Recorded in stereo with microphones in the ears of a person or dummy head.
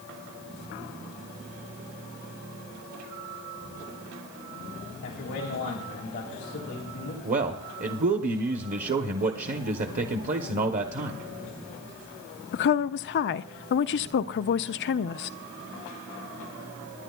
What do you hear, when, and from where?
5.0 s a man speaking: 50° left (ahead or behind), 2.5 m
7.2 s a man speaking: 40° right (ahead or behind), 0.9 m
12.5 s a woman speaking: 55° left (ahead or behind), 0.5 m